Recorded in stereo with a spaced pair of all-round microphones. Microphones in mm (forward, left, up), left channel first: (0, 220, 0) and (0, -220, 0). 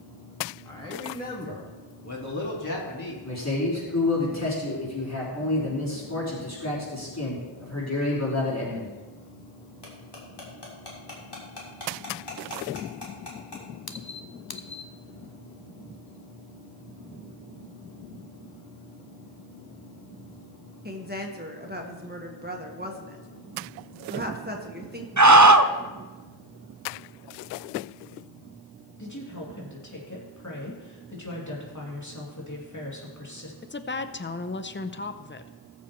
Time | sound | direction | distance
0.7 | a man speaking | 5° left (ahead or behind) | 1.9 m
3.2 | a man speaking | 35° left (ahead or behind) | 4.5 m
9.8 | cutlery clinking | 65° left (ahead or behind) | 2.5 m
13.9 | a squeak | 55° left (ahead or behind) | 0.7 m
20.9 | a woman speaking | 20° right (ahead or behind) | 1.5 m
25.2 | a scream | 40° right (ahead or behind) | 0.7 m
29.0 | a woman speaking | 40° left (ahead or behind) | 2.5 m
33.6 | a woman speaking | 25° left (ahead or behind) | 0.5 m